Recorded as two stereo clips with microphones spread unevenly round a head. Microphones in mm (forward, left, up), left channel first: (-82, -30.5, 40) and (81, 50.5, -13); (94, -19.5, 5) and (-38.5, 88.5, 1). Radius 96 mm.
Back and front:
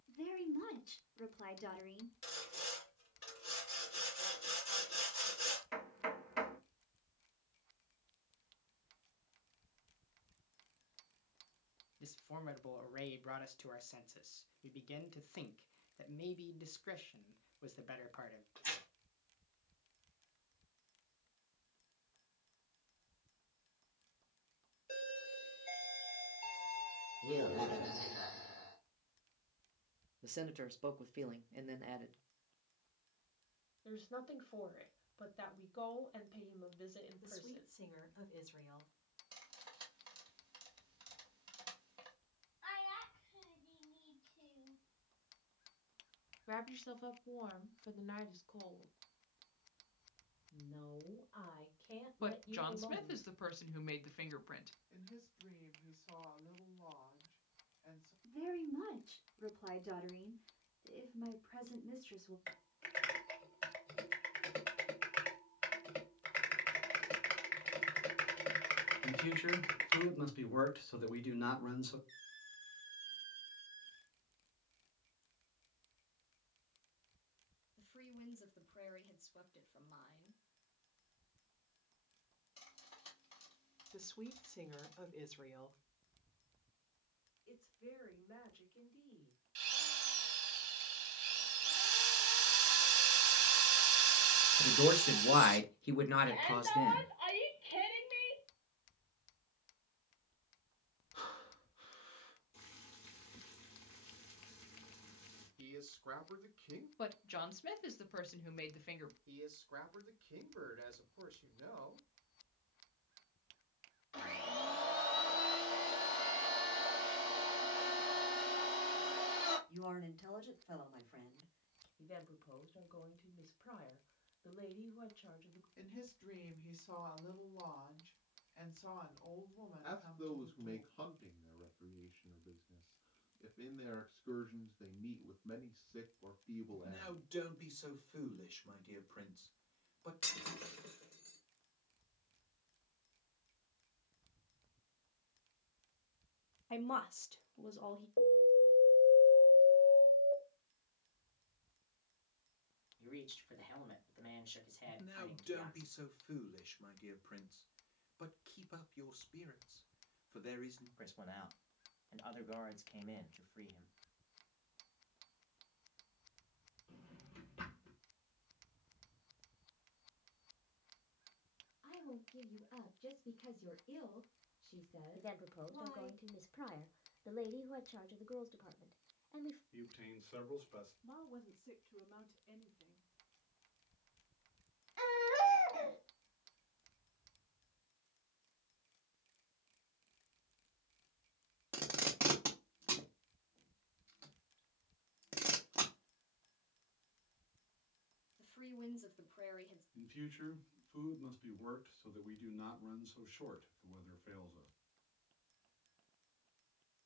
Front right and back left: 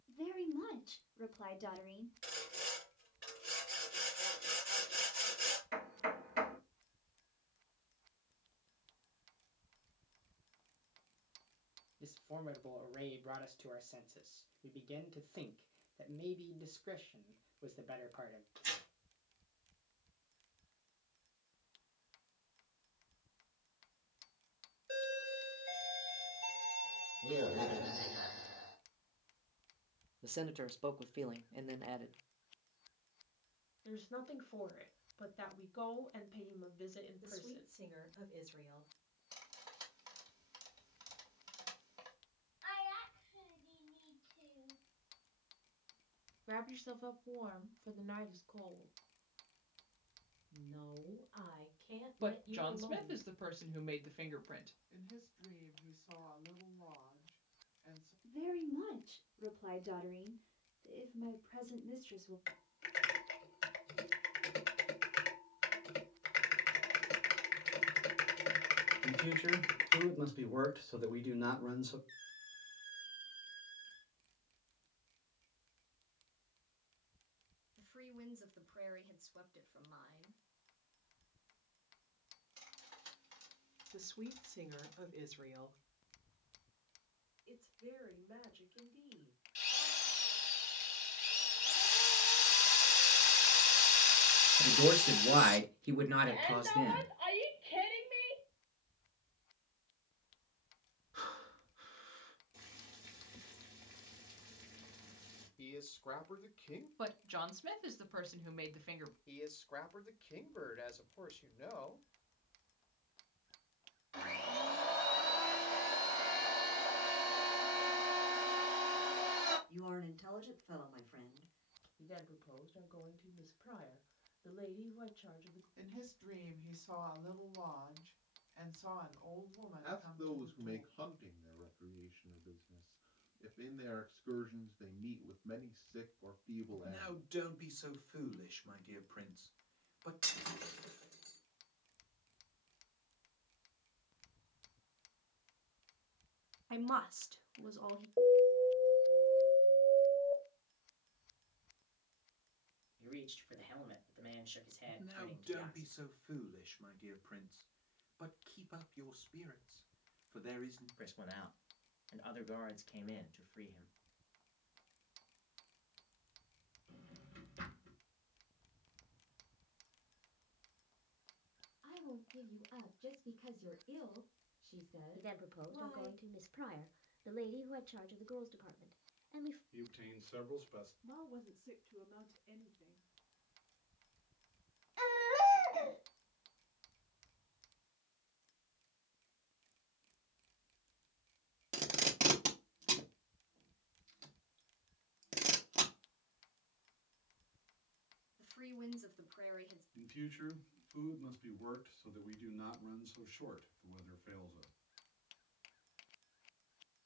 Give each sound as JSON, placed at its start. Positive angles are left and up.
{"t": 0.1, "sound": "a woman speaking", "azimuth_deg": -110, "distance_m": 0.9}
{"t": 2.2, "sound": "sawing", "azimuth_deg": 160, "distance_m": 3.0}
{"t": 5.7, "sound": "knocking", "azimuth_deg": 130, "distance_m": 1.3}
{"t": 12.0, "sound": "a man speaking", "azimuth_deg": -150, "distance_m": 0.6}
{"t": 18.6, "sound": "tearing paper", "azimuth_deg": 130, "distance_m": 1.8}
{"t": 24.9, "sound": "a doorbell", "azimuth_deg": 155, "distance_m": 2.5}
{"t": 30.2, "sound": "a man speaking", "azimuth_deg": 85, "distance_m": 0.6}
{"t": 33.9, "sound": "a woman speaking", "azimuth_deg": -95, "distance_m": 1.0}
{"t": 37.2, "sound": "a woman speaking", "azimuth_deg": -170, "distance_m": 1.5}
{"t": 39.3, "sound": "cutlery clinking", "azimuth_deg": 100, "distance_m": 1.0}
{"t": 42.6, "sound": "a child speaking", "azimuth_deg": 155, "distance_m": 2.0}
{"t": 46.5, "sound": "a woman speaking", "azimuth_deg": -170, "distance_m": 0.8}
{"t": 50.5, "sound": "a woman speaking", "azimuth_deg": 130, "distance_m": 1.3}
{"t": 52.2, "sound": "a woman speaking", "azimuth_deg": -155, "distance_m": 0.7}
{"t": 54.9, "sound": "a woman speaking", "azimuth_deg": 160, "distance_m": 2.0}
{"t": 58.2, "sound": "a woman speaking", "azimuth_deg": 160, "distance_m": 3.0}
{"t": 62.5, "sound": "typing on a keyboard", "azimuth_deg": -75, "distance_m": 0.7}
{"t": 69.0, "sound": "a man speaking", "azimuth_deg": -145, "distance_m": 1.2}
{"t": 72.1, "sound": "a squeak", "azimuth_deg": 65, "distance_m": 1.1}
{"t": 77.8, "sound": "a woman speaking", "azimuth_deg": 160, "distance_m": 1.1}
{"t": 82.6, "sound": "cutlery clinking", "azimuth_deg": 160, "distance_m": 1.8}
{"t": 83.9, "sound": "a woman speaking", "azimuth_deg": 120, "distance_m": 0.8}
{"t": 87.5, "sound": "a woman speaking", "azimuth_deg": 165, "distance_m": 2.5}
{"t": 89.5, "sound": "a drill", "azimuth_deg": 5, "distance_m": 0.7}
{"t": 94.6, "sound": "a man speaking", "azimuth_deg": -175, "distance_m": 0.8}
{"t": 96.2, "sound": "a shout", "azimuth_deg": 180, "distance_m": 1.7}
{"t": 101.1, "sound": "breathing", "azimuth_deg": 145, "distance_m": 1.3}
{"t": 102.5, "sound": "boiling", "azimuth_deg": -155, "distance_m": 1.5}
{"t": 105.6, "sound": "a man speaking", "azimuth_deg": 15, "distance_m": 0.7}
{"t": 107.0, "sound": "a woman speaking", "azimuth_deg": 165, "distance_m": 0.7}
{"t": 109.3, "sound": "a man speaking", "azimuth_deg": 30, "distance_m": 0.7}
{"t": 114.1, "sound": "a blender", "azimuth_deg": 170, "distance_m": 3.0}
{"t": 119.7, "sound": "a woman speaking", "azimuth_deg": 165, "distance_m": 2.0}
{"t": 122.0, "sound": "a woman speaking", "azimuth_deg": -110, "distance_m": 1.2}
{"t": 125.8, "sound": "a woman speaking", "azimuth_deg": 165, "distance_m": 1.5}
{"t": 129.8, "sound": "a man speaking", "azimuth_deg": 140, "distance_m": 3.0}
{"t": 136.7, "sound": "a man speaking", "azimuth_deg": 150, "distance_m": 2.0}
{"t": 140.2, "sound": "breaking glass", "azimuth_deg": 150, "distance_m": 3.0}
{"t": 146.7, "sound": "a woman speaking", "azimuth_deg": 145, "distance_m": 0.7}
{"t": 148.2, "sound": "an alarm", "azimuth_deg": -155, "distance_m": 1.3}
{"t": 153.0, "sound": "a man speaking", "azimuth_deg": 170, "distance_m": 1.8}
{"t": 154.9, "sound": "a man speaking", "azimuth_deg": -135, "distance_m": 0.9}
{"t": 161.0, "sound": "a man speaking", "azimuth_deg": -80, "distance_m": 0.8}
{"t": 166.9, "sound": "a drawer", "azimuth_deg": 155, "distance_m": 2.5}
{"t": 171.8, "sound": "a woman speaking", "azimuth_deg": 170, "distance_m": 1.1}
{"t": 175.2, "sound": "a woman speaking", "azimuth_deg": 150, "distance_m": 0.7}
{"t": 179.7, "sound": "a man speaking", "azimuth_deg": 160, "distance_m": 2.5}
{"t": 181.0, "sound": "a woman speaking", "azimuth_deg": 145, "distance_m": 2.5}
{"t": 185.0, "sound": "a baby crying", "azimuth_deg": 100, "distance_m": 1.3}
{"t": 191.7, "sound": "tape being pulled", "azimuth_deg": 120, "distance_m": 0.7}
{"t": 198.4, "sound": "a woman speaking", "azimuth_deg": 150, "distance_m": 1.2}
{"t": 199.9, "sound": "a man speaking", "azimuth_deg": 155, "distance_m": 3.0}